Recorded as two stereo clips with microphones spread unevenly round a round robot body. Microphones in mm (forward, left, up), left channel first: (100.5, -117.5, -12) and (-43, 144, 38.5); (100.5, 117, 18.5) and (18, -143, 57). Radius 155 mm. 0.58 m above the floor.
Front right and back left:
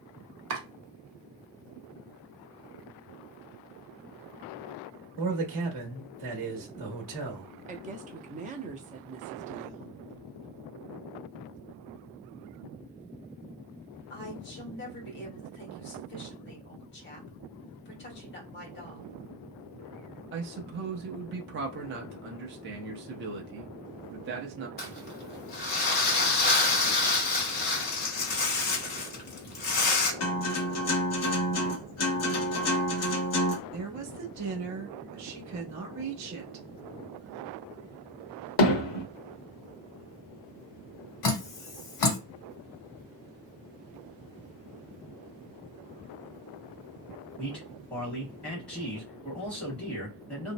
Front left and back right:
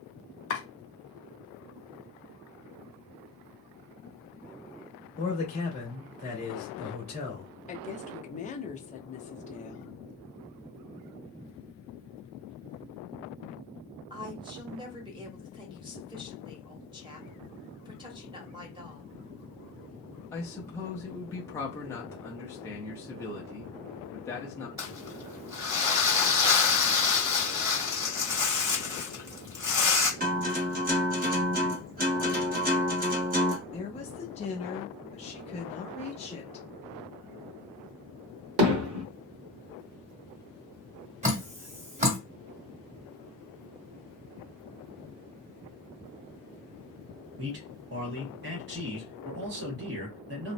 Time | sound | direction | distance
0.5 | chopping | 85° left | 1.2 m
5.2 | a man speaking | 130° left | 0.9 m
7.7 | a woman speaking | 55° left | 0.6 m
14.1 | a woman speaking | 30° right | 1.5 m
20.3 | a man speaking | 120° left | 0.6 m
24.8 | crumpling | 25° right | 1.5 m
30.2 | a guitar | 45° right | 1.0 m
33.7 | a woman speaking | 120° left | 0.9 m
38.6 | hammering | 70° right | 0.7 m
41.2 | dripping | 40° right | 1.1 m
47.4 | a man speaking | 130° right | 1.2 m